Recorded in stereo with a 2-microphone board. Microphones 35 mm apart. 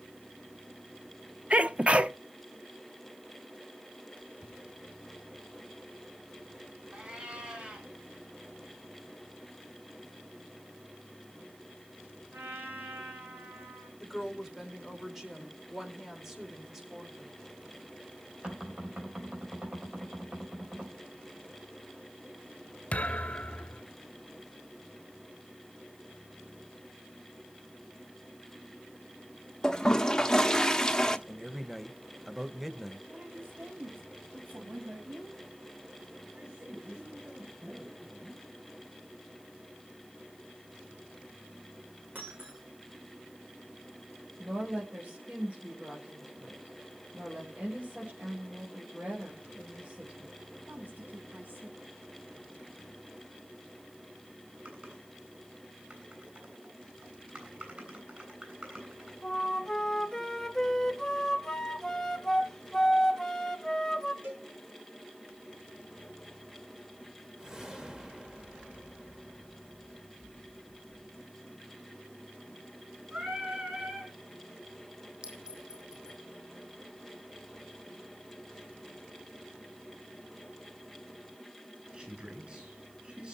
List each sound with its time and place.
1.5 s a sneeze: 40° right (ahead or behind), 1.0 m
4.4 s an explosion: 10° right (ahead or behind), 4 m
6.9 s a cat meowing: 25° right (ahead or behind), 3.5 m
12.3 s a trumpet: 70° right (ahead or behind), 5.5 m
14.0 s a woman speaking: 10° right (ahead or behind), 4 m
18.4 s knocking: 35° right (ahead or behind), 5 m
22.9 s a thud: 45° left (ahead or behind), 2 m
29.6 s a toilet flushing: 20° left (ahead or behind), 0.9 m
31.3 s a man speaking: 5° right (ahead or behind), 1.1 m
33.1 s a woman speaking: 65° right (ahead or behind), 9 m
36.3 s a man speaking: 30° right (ahead or behind), 8.5 m
42.1 s breaking glass: 50° right (ahead or behind), 9.5 m
44.4 s a woman speaking: 45° right (ahead or behind), 5 m
50.6 s a woman speaking: 70° right (ahead or behind), 5 m
54.6 s typing on a keyboard: 40° right (ahead or behind), 8 m
59.2 s a flute: 15° left (ahead or behind), 1.6 m
64.2 s a cowbell: 55° right (ahead or behind), 8 m
67.4 s a whoosh: 15° right (ahead or behind), 2 m
73.1 s singing: 35° right (ahead or behind), 9.5 m
75.2 s a clink: 30° right (ahead or behind), 4.5 m
81.9 s a man speaking: 30° right (ahead or behind), 8 m